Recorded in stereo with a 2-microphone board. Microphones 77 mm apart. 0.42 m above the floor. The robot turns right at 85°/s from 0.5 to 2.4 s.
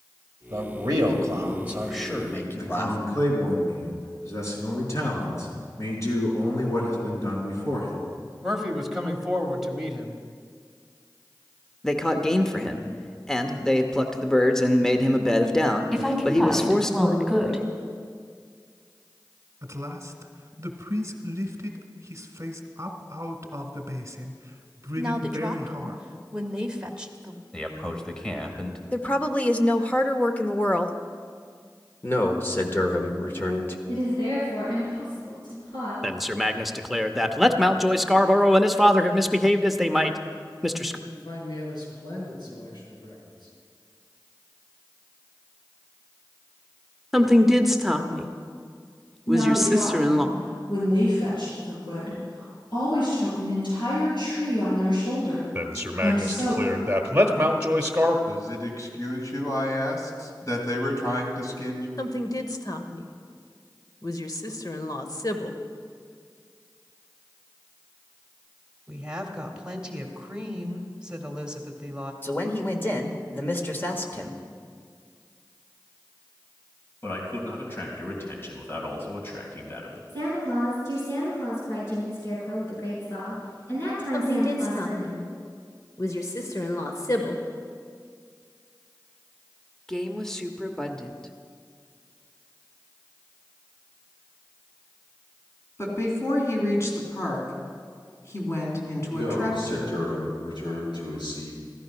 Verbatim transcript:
But real clowns are sure to make you laugh. The Claiborne King, possessing only talents, may do only what has been done before him. Murphy was coming forward to meet him. They caught game for him, and they plucked the birds and made him a bed of down. If I but he was forced. Well and good. At last, the priest lifted his face up out of the basin, breathing now the very hard. When they fetched them. They approached the camp and... There probably is no harder work in the world. No, said Durham, returning to... It is therefore impossible to plot. Then Sir Magnus declared that, let Mountjoy Scarborough and his father have misbehaved as they might. Mister Sc... Find me a splendid selection of records. Something did stop me. It was now your sister-in-law. When they fetched the wood, always took an entire tree on their shoulder. Then Sir Magnus so, declared that, let Mountjoy Scarborough... Does it excuse you, I asked, that they were trying to skin you? Something did stop me. It was your sister-in-law, Sybil. We have got plenty of cream, said Elizabeth Elot. So when he went in, the mistress asked him. But I could not attract your attention without also attracting that of it. Santa Claus, dear Santa Claus, cried Jimmy Scarecrow with a great sob. And that time Something Santa did Claus stop him. Was your sister-in-law, Sybil. Game was superabundant. But before he reached the park, he went into a no, tractor. Said Durham, returned to his seat.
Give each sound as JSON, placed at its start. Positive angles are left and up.
{"t": 0.5, "sound": "a man speaking", "azimuth_deg": -125, "distance_m": 2.0}
{"t": 2.5, "sound": "a man speaking", "side_deg": 45, "distance_m": 4.0}
{"t": 8.4, "sound": "a man speaking", "side_deg": -5, "distance_m": 1.7}
{"t": 11.8, "sound": "a man speaking", "side_deg": 5, "distance_m": 0.9}
{"t": 15.9, "sound": "a woman speaking", "side_deg": 10, "distance_m": 3.5}
{"t": 19.6, "sound": "a man speaking", "side_deg": -35, "distance_m": 1.6}
{"t": 25.0, "sound": "a woman speaking", "side_deg": -10, "distance_m": 1.1}
{"t": 27.5, "sound": "a man speaking", "side_deg": 10, "distance_m": 1.7}
{"t": 28.9, "sound": "a woman speaking", "side_deg": 20, "distance_m": 0.8}
{"t": 32.0, "sound": "a man speaking", "side_deg": 30, "distance_m": 1.4}
{"t": 33.9, "sound": "a woman speaking", "side_deg": 80, "distance_m": 5.0}
{"t": 36.0, "sound": "a man speaking", "side_deg": 0, "distance_m": 0.8}
{"t": 41.1, "sound": "a man speaking", "side_deg": 70, "distance_m": 6.5}
{"t": 47.1, "sound": "a woman speaking", "side_deg": -5, "distance_m": 0.9}
{"t": 49.3, "sound": "a woman speaking", "side_deg": 85, "distance_m": 7.0}
{"t": 55.5, "sound": "a man speaking", "side_deg": -15, "distance_m": 1.2}
{"t": 58.3, "sound": "a man speaking", "side_deg": 45, "distance_m": 2.5}
{"t": 62.0, "sound": "a woman speaking", "side_deg": 55, "distance_m": 1.2}
{"t": 68.9, "sound": "a woman speaking", "side_deg": -10, "distance_m": 1.9}
{"t": 72.2, "sound": "a man speaking", "side_deg": 25, "distance_m": 1.5}
{"t": 77.0, "sound": "a man speaking", "side_deg": 30, "distance_m": 3.0}
{"t": 80.1, "sound": "a woman speaking", "side_deg": 55, "distance_m": 5.5}
{"t": 84.1, "sound": "a woman speaking", "side_deg": 45, "distance_m": 1.2}
{"t": 89.9, "sound": "a woman speaking", "side_deg": 5, "distance_m": 1.0}
{"t": 95.8, "sound": "a woman speaking", "side_deg": 35, "distance_m": 3.5}
{"t": 99.1, "sound": "a man speaking", "side_deg": 75, "distance_m": 6.5}